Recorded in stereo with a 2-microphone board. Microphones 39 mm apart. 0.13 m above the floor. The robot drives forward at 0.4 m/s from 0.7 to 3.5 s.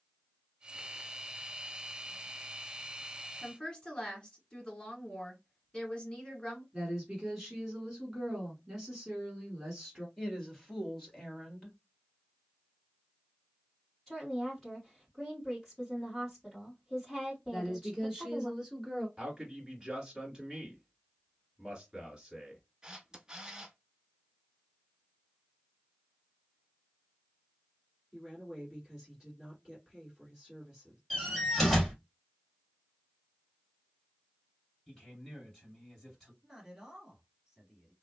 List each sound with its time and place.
3.4 s a woman speaking: 25° left (ahead or behind), 1.6 m
6.7 s a woman speaking: 5° right (ahead or behind), 1.3 m
10.2 s a woman speaking: 10° left (ahead or behind), 1.9 m
14.1 s a woman speaking: 15° left (ahead or behind), 2.5 m
17.5 s a woman speaking: 5° right (ahead or behind), 1.8 m
19.2 s a man speaking: 20° right (ahead or behind), 2.0 m
22.8 s a camera shutter: 15° right (ahead or behind), 0.7 m
28.1 s a woman speaking: 5° right (ahead or behind), 1.8 m
31.1 s a door slam: 5° left (ahead or behind), 2.5 m
34.9 s a man speaking: 15° left (ahead or behind), 3 m
36.4 s a man speaking: 5° right (ahead or behind), 2.5 m